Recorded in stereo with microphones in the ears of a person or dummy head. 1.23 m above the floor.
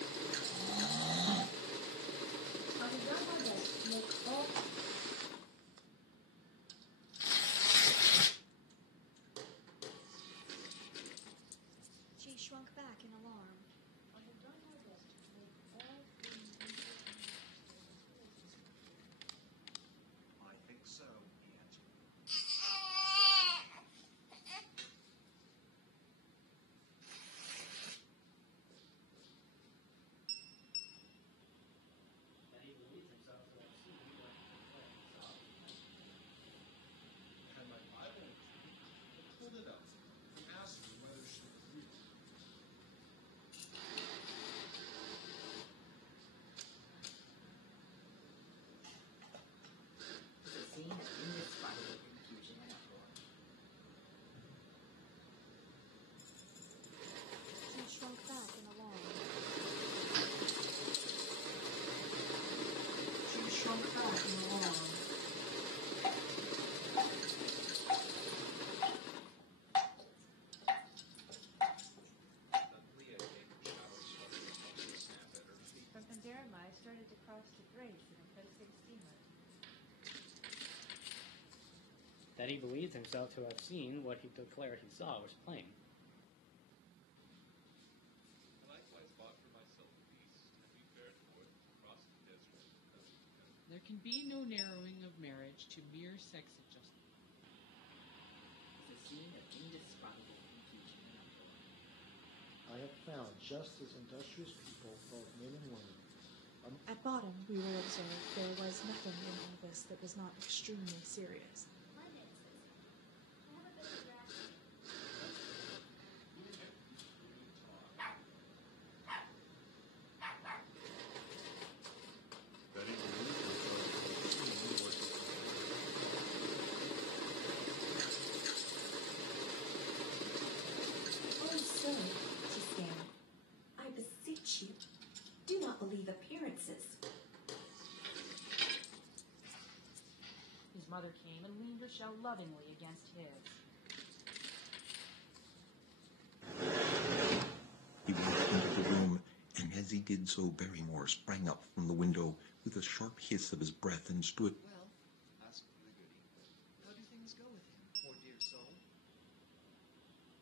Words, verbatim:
She shrunk back in alarm. I think so, he answered. And he believes himself to have seen what he saw. And my Bible pulled it up and asked me whether she would read it. The scene of indescribable confusion and uproar. She shrunk back in alarm. She shrunk back in alarm. Husband Jeremiah started to cross to Grace in a coasting steamer. That he believed himself to have seen what he declared he saw was plain. I likewise bought for myself a beast, and we fared forth across the desert. There can be no narrowing of marriage to mere sex adjustment. It's a scene of indescribable confusion and uproar. I have found just as industrious people, both men and women. Um, At bottom, we will observe there was nothing in all this that was not extremely serious. Do not believe appearances. His mother came and leaned her shell lovingly against his. He walked into the room, and as he did so, Barrymore sprang up from the window with a sharp hiss of his breath and stood... Well, asked the goody, how do things go with him, poor dear soul?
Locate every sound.
0.4 s snoring: 25° right (ahead or behind), 1.1 m
2.8 s a woman speaking: 50° left (ahead or behind), 5.5 m
4.5 s a crack: 60° right (ahead or behind), 0.9 m
7.2 s tearing paper: 20° left (ahead or behind), 0.9 m
12.2 s a woman speaking: 40° right (ahead or behind), 1.4 m
14.1 s a woman speaking: 50° right (ahead or behind), 2.5 m
20.4 s a man speaking: 80° right, 2.0 m
22.3 s a baby crying: 5° left (ahead or behind), 1.4 m
24.7 s dripping: 55° right (ahead or behind), 2.5 m
27.0 s tearing paper: 45° right (ahead or behind), 0.7 m
32.5 s a man speaking: 70° left (ahead or behind), 5 m
37.4 s a man speaking: 65° left (ahead or behind), 2 m
43.5 s keys jangling: 75° left (ahead or behind), 2.5 m
48.8 s a rattle: 45° right (ahead or behind), 2 m
50.5 s a man speaking: 30° left (ahead or behind), 4 m
54.3 s breathing: 65° left (ahead or behind), 6.5 m
56.2 s a dropped coin: 20° left (ahead or behind), 1.7 m
57.7 s a woman speaking: 25° right (ahead or behind), 0.6 m
60.1 s a gunshot: 75° right (ahead or behind), 0.7 m
63.3 s a woman speaking: 60° left (ahead or behind), 7.5 m
66.0 s dripping: 20° left (ahead or behind), 2.5 m
72.7 s a man speaking: 60° right (ahead or behind), 4.5 m
75.9 s a woman speaking: 10° right (ahead or behind), 1.3 m
82.4 s a man speaking: 35° left (ahead or behind), 0.7 m
88.6 s a man speaking: 55° right (ahead or behind), 1.7 m
93.7 s a woman speaking: 60° left (ahead or behind), 0.6 m
98.8 s a man speaking: 65° left (ahead or behind), 1.6 m
102.7 s a man speaking: centre (ahead or behind), 1.0 m
106.9 s a woman speaking: 40° right (ahead or behind), 0.6 m
111.9 s a woman speaking: 70° left (ahead or behind), 4 m
116.3 s a man speaking: 60° left (ahead or behind), 7.5 m
118.0 s a dog barking: 5° left (ahead or behind), 2.5 m
122.7 s a man speaking: 70° left (ahead or behind), 1.2 m
131.4 s a woman speaking: 50° left (ahead or behind), 4.5 m
138.0 s a dropped coin: 60° right (ahead or behind), 3.5 m
139.4 s footsteps: 35° left (ahead or behind), 5 m; by 140.6 s 30° left (ahead or behind), 5 m
140.7 s a woman speaking: 25° left (ahead or behind), 0.7 m
146.4 s a sliding door: 15° right (ahead or behind), 0.5 m
148.1 s a man speaking: 60° left (ahead or behind), 0.6 m
154.6 s a man speaking: 50° left (ahead or behind), 1.3 m